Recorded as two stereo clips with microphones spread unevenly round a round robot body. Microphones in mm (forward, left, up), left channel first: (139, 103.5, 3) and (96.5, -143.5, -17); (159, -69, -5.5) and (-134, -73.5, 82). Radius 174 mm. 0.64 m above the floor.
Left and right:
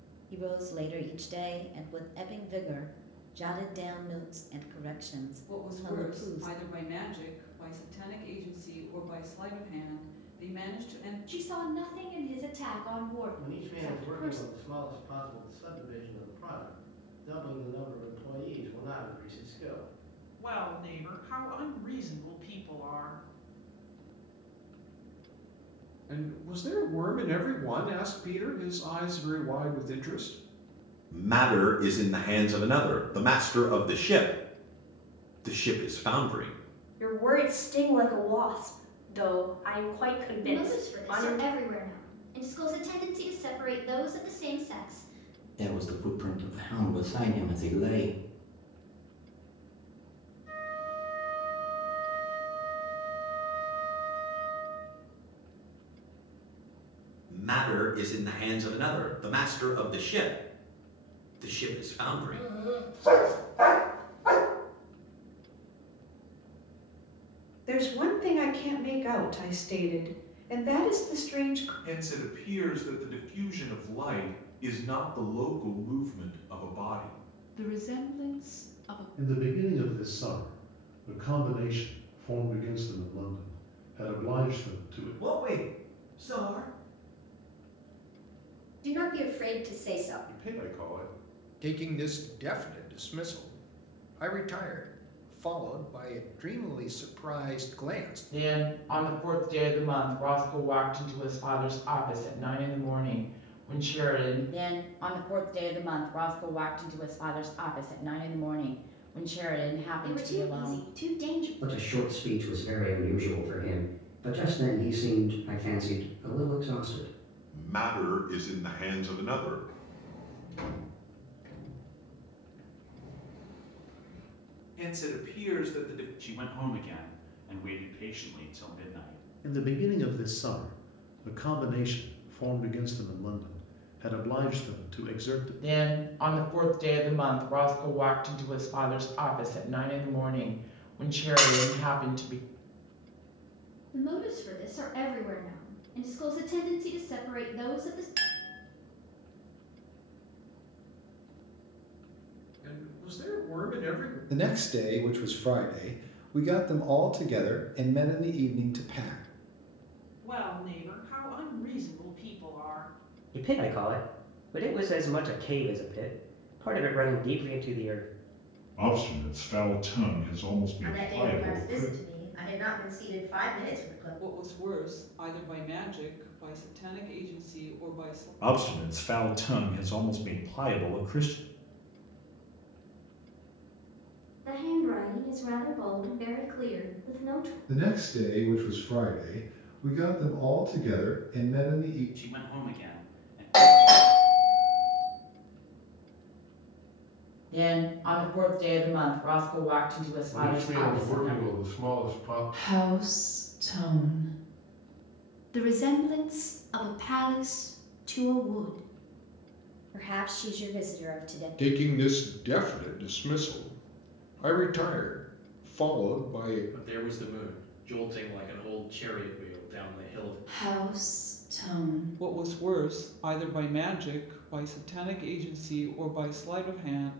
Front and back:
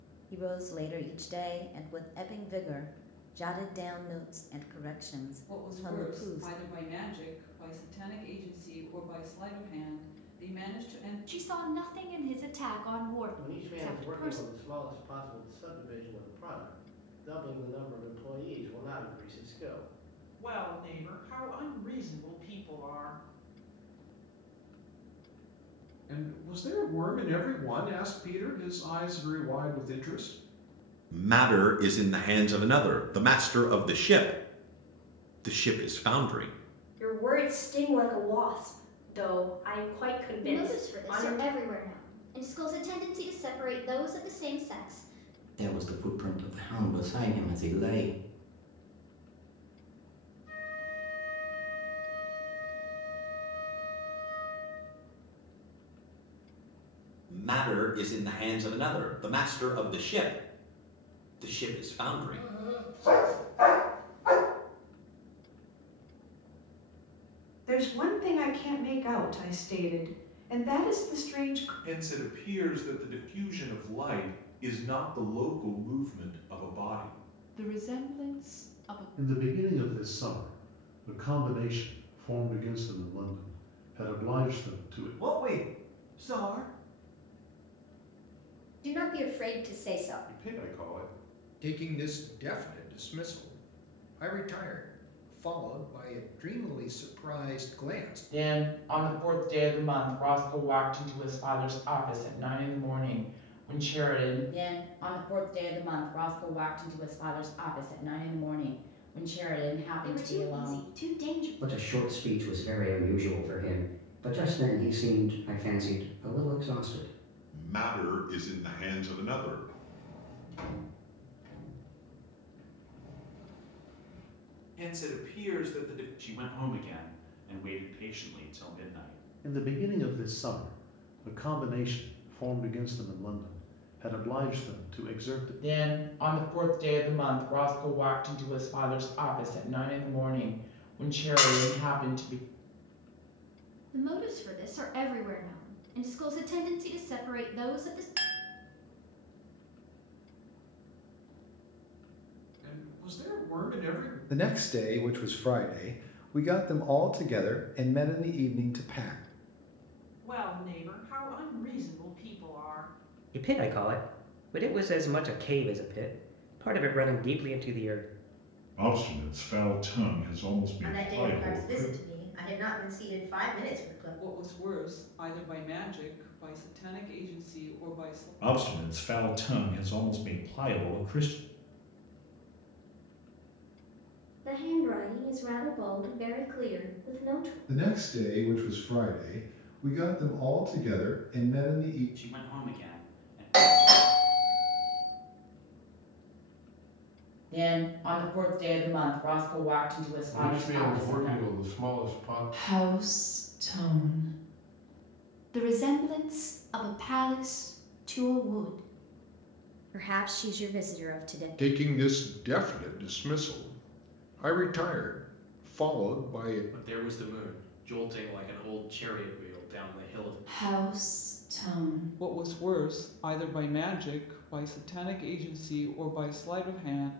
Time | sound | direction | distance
0.3 | a woman speaking | 55° right | 0.6 m
5.5 | a woman speaking | 60° left | 1.3 m
11.3 | a woman speaking | 155° right | 0.8 m
13.4 | a man speaking | 95° right | 1.7 m
20.4 | a woman speaking | 55° left | 1.2 m
26.1 | a man speaking | 30° right | 0.9 m
31.1 | a man speaking | 150° right | 0.5 m
37.0 | a woman speaking | 40° left | 1.6 m
40.4 | a woman speaking | 95° right | 1.6 m
45.6 | a man speaking | 145° left | 0.9 m
50.5 | a flute | 40° left | 2.5 m
57.3 | a man speaking | 100° right | 1.3 m
62.3 | a dog barking | 5° right | 1.9 m
67.7 | a woman speaking | 25° left | 2 m
71.8 | a man speaking | 120° left | 1.2 m
77.6 | a woman speaking | 65° left | 0.6 m
79.2 | a man speaking | 145° right | 0.9 m
85.2 | a man speaking | 125° right | 1.7 m
88.8 | a woman speaking | 80° right | 1.2 m
90.3 | a man speaking | 45° right | 1.2 m
91.6 | a man speaking | 15° right | 1.0 m
98.3 | a woman speaking | 175° left | 1.5 m
104.5 | a woman speaking | 10° right | 0.8 m
110.0 | a woman speaking | 40° right | 1.3 m
111.6 | a man speaking | 155° right | 1.5 m
117.5 | a man speaking | 5° right | 1.2 m
119.7 | a sliding door | 30° left | 1.5 m
124.8 | a man speaking | 40° left | 1.3 m
126.2 | a man speaking | 160° left | 1.3 m
129.4 | a man speaking | 65° left | 0.7 m
135.6 | a woman speaking | 20° right | 1.2 m
141.4 | dishes clattering | 10° right | 0.7 m
143.9 | a woman speaking | 155° left | 0.7 m
148.2 | a clink | 80° right | 0.5 m
152.6 | a man speaking | 165° left | 1.5 m
154.3 | a man speaking | 55° right | 0.7 m
160.2 | a woman speaking | 20° left | 1.4 m
163.3 | a man speaking | 125° right | 0.6 m
168.8 | a man speaking | 140° left | 1.3 m
170.8 | a woman speaking | 125° right | 2.5 m
174.2 | a woman speaking | 40° right | 1.5 m
178.4 | a man speaking | straight ahead | 1.1 m
184.4 | a woman speaking | 130° right | 2.5 m
187.7 | a man speaking | 115° right | 2.5 m
192.2 | a man speaking | 30° left | 1.5 m
193.5 | a doorbell | 145° left | 1.1 m
197.5 | a woman speaking | 110° right | 1.4 m
200.3 | a man speaking | straight behind | 1.7 m
202.5 | a woman speaking | 175° right | 2.5 m
205.5 | a woman speaking | 65° left | 0.8 m
209.9 | a woman speaking | 120° right | 0.5 m
211.6 | a man speaking | 45° left | 0.6 m
216.7 | a man speaking | 150° right | 1.3 m
220.5 | a woman speaking | 160° right | 1.3 m
222.2 | a woman speaking | 50° right | 0.6 m